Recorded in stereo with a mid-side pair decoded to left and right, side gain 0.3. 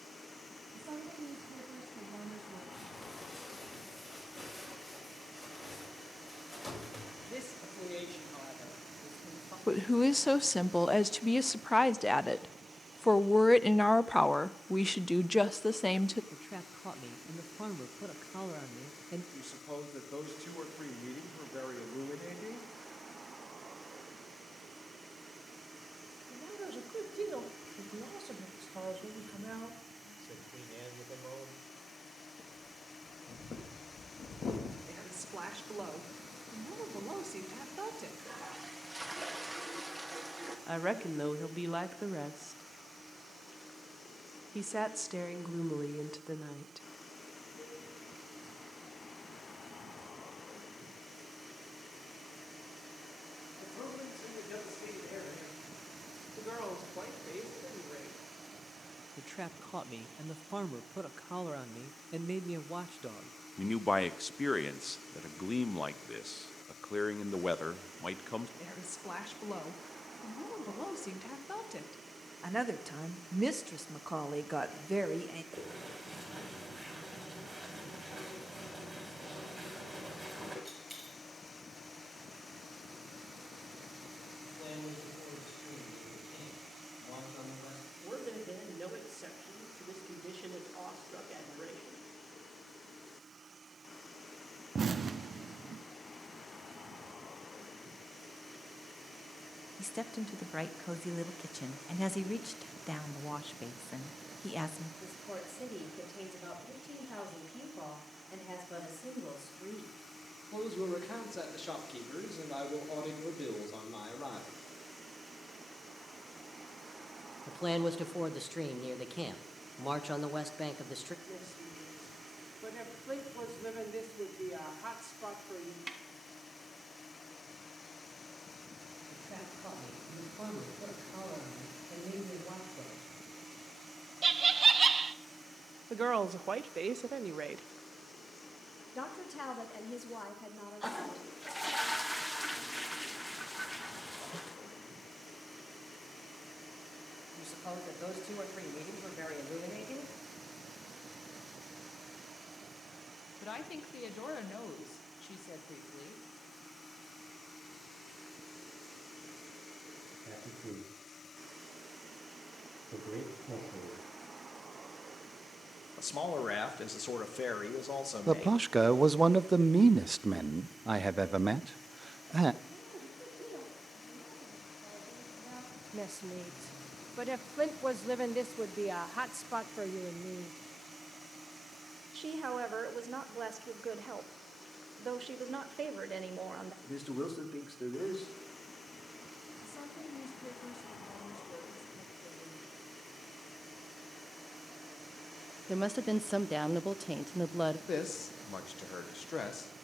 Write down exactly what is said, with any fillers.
Sunday newspapers for Warner's World. This affiliation, however, is But who is so simple as to be surprised at it? For were it in our power, we should do just the same to... The trap caught me, and the farmer put a collar on me, and... You suppose that those two or three meetings were very illuminating? Now there's a good deal of philosophy as far as when we come out, said Queen Anne with a moan. They had a splash below. No one below seemed to have felt it. I reckon, though, he'll be like the rest. He sat staring gloomily into the night. Improvements in the devastated area. The girl is quite bathed at any rate. The trap caught me, and the farmer put a collar on me and made me a watchdog. We knew by experience that a gleam like this, a clearing in the weather, might come... They heard a splash below. No one below seemed to have felt it. Another time, Mistress Macaulay got very angry. Were there then no exceptions to this condition of awestruck admiration? He stepped into the bright, cozy little kitchen, and as he reached down the wash basin, he asked me, This port city contains about fifteen thousand people and has but a single street. Close your accounts at the shopkeepers, and I will audit your bills on my arrival. The plan was to ford the stream near the camp, march on the west bank of the stream. Yes, but if fleet was living, this would be a hot spot for you. The trap caught me, and the farmer put a collar on me and made me a watchdog. The girl's a white face at any rate. Doctor Talbot and his wife had not arrived. You suppose that those two or three meetings were very illuminating? But I think Theodora knows, she said briefly. Chapter three. The Great Plushka. A smaller raft, as a sort of ferry, was also made. The Plushka was one of the meanest men I have ever met. Uh, Messmates. But if Flint was living, this would be a hot spot for you and me. She, however, was not blessed with good health, though she was not favored anymore on that. Mister Wilson thinks there is. Sunday newspapers for Warner's World. There must have been some damnable taint in the blood. This, much to her distress,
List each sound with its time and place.
0.7 s a woman speaking: 55° right, 2 m
2.7 s crumpling: 25° left, 7.5 m
7.3 s a man speaking: straight ahead, 4.5 m
9.7 s a woman speaking: 15° left, 0.7 m
16.3 s a man speaking: straight ahead, 0.8 m
19.3 s a man speaking: 15° left, 3.5 m
26.3 s a man speaking: 40° right, 2.5 m
32.4 s breathing: 65° left, 3 m
34.9 s a woman speaking: 35° right, 2.5 m
38.2 s a toilet flushing: 15° right, 1.8 m
40.7 s a woman speaking: 10° right, 1.3 m
47.6 s a cowbell: 65° left, 4 m
53.6 s a man speaking: 65° left, 9.5 m
56.4 s a woman speaking: 15° left, 6 m
59.2 s a man speaking: 20° right, 0.6 m
63.6 s a man speaking: 25° left, 0.8 m
68.6 s a woman speaking: 25° left, 1.7 m
72.4 s a woman speaking: 15° right, 1.3 m
75.5 s footsteps: 25° right, 9.5 m
80.7 s a dropped coin: 10° left, 6 m
84.4 s a man speaking: 65° left, 9 m
88.0 s a man speaking: 25° right, 4 m
94.8 s an explosion: 60° right, 0.7 m
99.8 s a woman speaking: 20° left, 1.2 m
105.0 s a woman speaking: 15° left, 5.5 m
110.5 s a man speaking: 35° left, 4.5 m
117.5 s a man speaking: 5° left, 1.8 m
121.2 s a woman speaking: 15° right, 4 m
125.9 s a snare drum: 25° right, 1.8 m
129.1 s a man speaking: 35° right, 4 m
134.2 s laughter: 50° right, 0.8 m
135.9 s a woman speaking: 60° right, 0.7 m
138.9 s a woman speaking: 35° left, 3.5 m
140.8 s a toilet flushing: 5° left, 1.2 m
147.4 s a man speaking: 10° left, 3.5 m
153.4 s a woman speaking: 65° left, 1.8 m
160.2 s a man speaking: 35° right, 8 m
166.0 s a man speaking: 55° left, 1.9 m
168.3 s a man speaking: 35° right, 0.5 m
172.6 s a man speaking: 20° right, 4.5 m
175.9 s a woman speaking: 15° right, 0.7 m
182.1 s a woman speaking: 60° right, 1.3 m
186.8 s a man speaking: 15° left, 3.5 m
189.6 s a woman speaking: 45° left, 3 m
195.7 s a woman speaking: 5° right, 0.7 m
197.9 s a man speaking: 65° left, 1.5 m